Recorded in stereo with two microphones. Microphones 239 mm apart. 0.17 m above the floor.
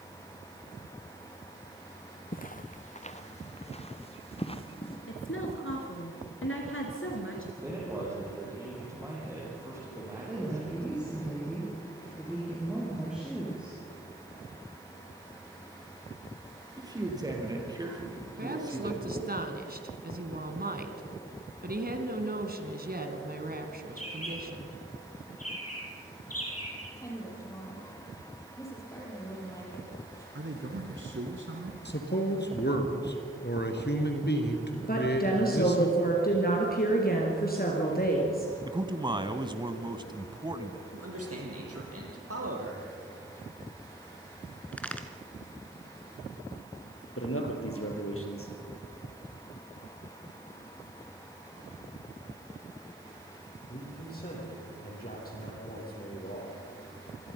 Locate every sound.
2.3 s footsteps: 35° left (ahead or behind), 0.7 m; by 5.0 s 25° left (ahead or behind), 2 m
5.1 s a woman speaking: 60° left (ahead or behind), 2.5 m
7.6 s a man speaking: 10° right (ahead or behind), 7 m
10.3 s a woman speaking: 5° right (ahead or behind), 6 m
16.8 s a man speaking: 15° right (ahead or behind), 4.5 m
18.4 s a woman speaking: 40° right (ahead or behind), 2 m
24.0 s a bird: 80° left, 4.5 m
27.0 s a woman speaking: 15° left (ahead or behind), 6.5 m
30.4 s a man speaking: 55° right (ahead or behind), 1.8 m
31.9 s a man speaking: 45° left (ahead or behind), 3 m
34.9 s a woman speaking: 40° left (ahead or behind), 3 m
38.6 s a man speaking: 20° right (ahead or behind), 1.2 m
40.9 s a man speaking: 80° right, 5.5 m
44.7 s a crack: 5° left (ahead or behind), 1.4 m
47.2 s a man speaking: 65° left (ahead or behind), 4 m
53.7 s a man speaking: 40° left (ahead or behind), 8 m